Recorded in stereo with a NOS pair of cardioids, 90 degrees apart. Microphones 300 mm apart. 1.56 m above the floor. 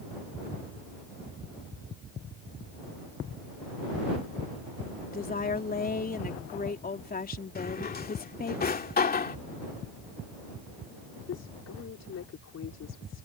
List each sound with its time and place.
5.1 s a woman speaking: 30° left
7.5 s a drawer: 30° left
11.2 s a woman speaking: 55° left